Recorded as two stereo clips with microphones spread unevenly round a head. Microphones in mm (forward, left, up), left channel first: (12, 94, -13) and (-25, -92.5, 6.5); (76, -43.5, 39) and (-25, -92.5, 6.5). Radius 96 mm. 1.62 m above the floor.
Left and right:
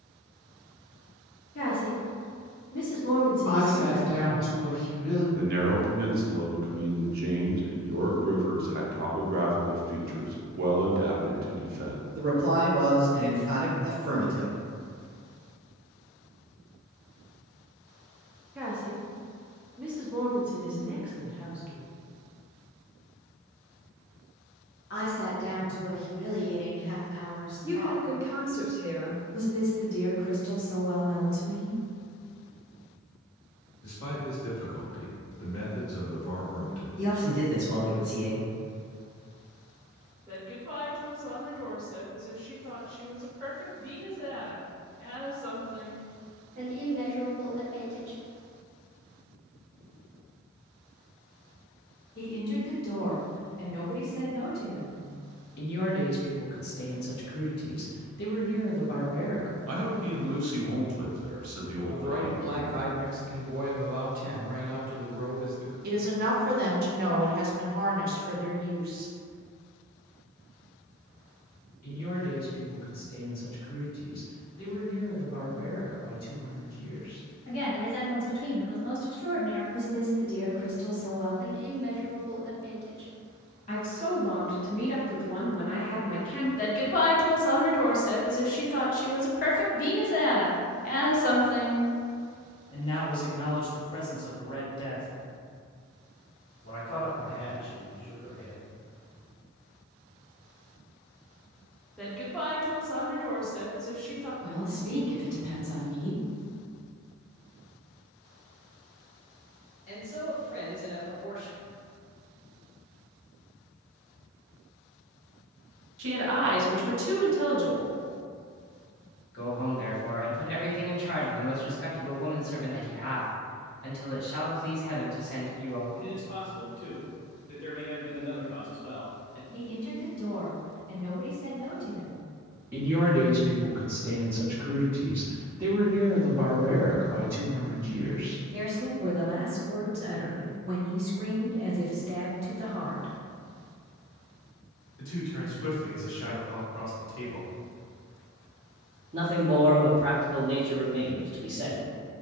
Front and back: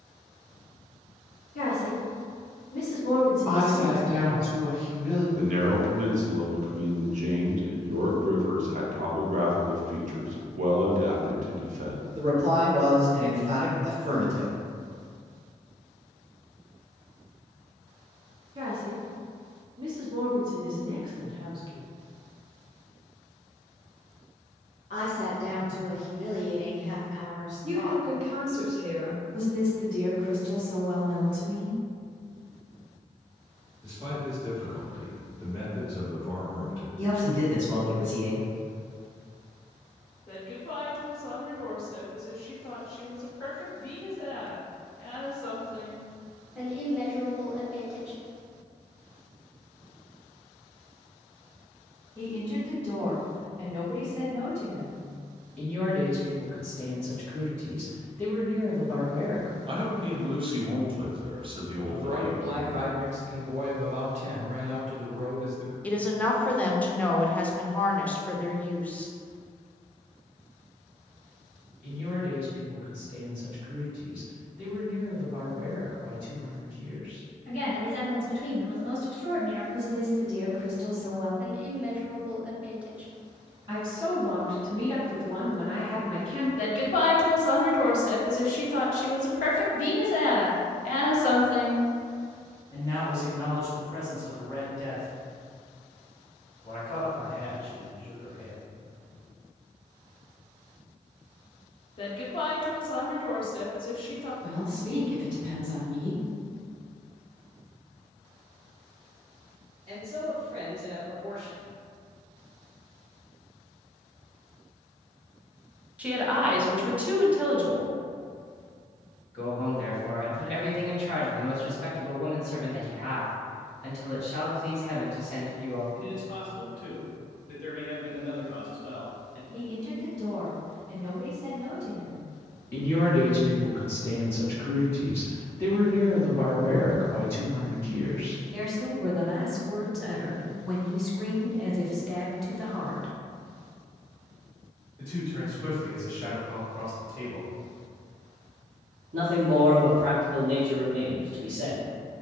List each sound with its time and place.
1.6 s a woman speaking: 25° left, 0.6 m
3.5 s a woman speaking: 115° left, 1.3 m
5.3 s a man speaking: 140° right, 0.5 m
12.2 s a man speaking: 150° right, 0.8 m
18.6 s a woman speaking: 155° right, 0.5 m
24.9 s a woman speaking: 45° left, 1.2 m
27.6 s a woman speaking: straight behind, 0.7 m
29.3 s a woman speaking: 65° left, 1.1 m
33.8 s a man speaking: 95° left, 1.2 m
37.0 s a man speaking: 120° left, 1.4 m
40.3 s a woman speaking: 20° right, 0.8 m
46.5 s a woman speaking: 55° right, 0.9 m
52.1 s a woman speaking: 120° left, 1.0 m
55.6 s a man speaking: 115° left, 0.7 m
59.7 s a man speaking: 115° right, 0.7 m
61.9 s a man speaking: 135° right, 0.7 m
65.8 s a woman speaking: 55° right, 0.6 m
71.8 s a man speaking: 70° left, 1.3 m
77.5 s a woman speaking: 60° left, 1.4 m
79.7 s a woman speaking: 120° left, 0.9 m
81.4 s a woman speaking: 70° right, 0.7 m
83.7 s a woman speaking: 130° left, 1.5 m
86.6 s a woman speaking: 25° left, 0.6 m
92.7 s a man speaking: 20° left, 0.6 m
96.6 s a man speaking: 55° left, 0.9 m
102.0 s a woman speaking: 10° right, 0.7 m
104.4 s a woman speaking: 55° left, 1.2 m
109.9 s a man speaking: 130° left, 1.2 m
116.0 s a woman speaking: 75° right, 0.7 m
119.3 s a man speaking: 45° left, 1.1 m
126.0 s a man speaking: 25° left, 0.8 m
129.5 s a woman speaking: 125° left, 1.4 m
132.7 s a man speaking: 30° right, 0.5 m
138.5 s a woman speaking: 55° right, 0.9 m
145.0 s a man speaking: 100° left, 1.1 m
149.1 s a man speaking: 150° right, 0.5 m